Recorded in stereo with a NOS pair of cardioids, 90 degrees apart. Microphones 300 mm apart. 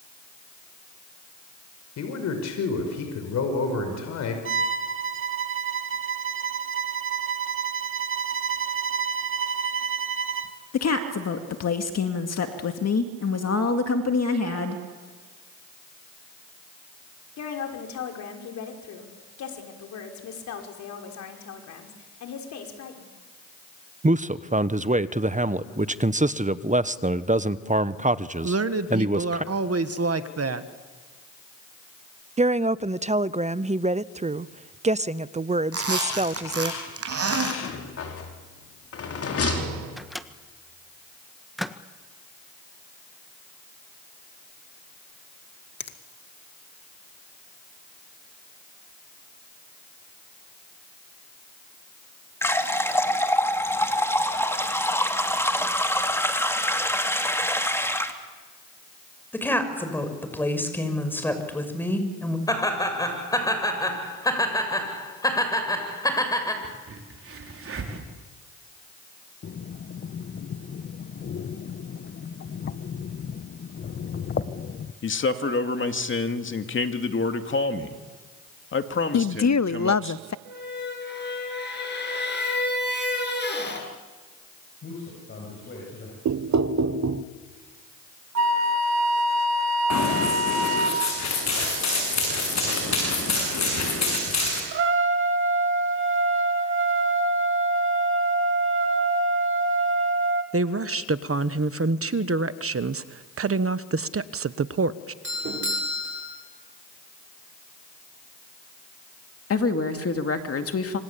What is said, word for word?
He wondered too if he could row over in time. The cats about the place came and slept with me, and was all the company I had. Peering open the telegram, he read it through, guessing at the words, misspelled as they always are in telegrams, and his face brightened. Musso found his way to the hamlet, which consisted of less than a dozen farm cottages. Learned and he was people are always like that. Peering open the telegram, he read it through, guessing at the words, misspelled as they are. The cats about the place came and slept with me, and he suffered over my sins and came to the door to call me. I promised him. He dearly loves a fa- They rushed upon him from two directions, cutting off the steps of the porch. Everywhere through the records we found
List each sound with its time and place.
2.0 s a man speaking: 65° left, 5.5 m
4.5 s a violin: 40° right, 2.5 m
10.7 s a woman speaking: 60° left, 2 m
17.4 s a woman speaking: 65° left, 5.5 m
24.0 s a man speaking: 25° right, 1.1 m
28.4 s a man speaking: 55° right, 1.5 m
32.4 s a woman speaking: 20° right, 0.8 m
35.7 s a squeak: 55° right, 6.5 m
37.6 s a rattle: 50° left, 5 m
40.0 s a microwave: straight ahead, 1.6 m
45.8 s a finger snap: 35° left, 2 m
52.4 s a running tap: 10° left, 2.5 m
59.3 s a woman speaking: 5° left, 6.5 m
62.5 s laughter: 10° left, 8 m
66.6 s a crack: 45° right, 4.5 m
69.4 s breathing: 40° left, 1.3 m
75.0 s a man speaking: 45° left, 2.5 m
79.1 s a woman speaking: 70° left, 0.6 m
80.5 s a squeak: 35° left, 9 m
84.8 s a man speaking: 40° left, 9.5 m
86.2 s knocking: 70° right, 1.0 m
88.3 s a flute: 60° right, 4 m
89.9 s running footsteps: 65° left, 7 m
94.7 s a trumpet: 40° right, 3 m
100.5 s a woman speaking: 50° right, 1.2 m
105.2 s a doorbell: 40° right, 8 m
109.5 s a woman speaking: 50° left, 2.5 m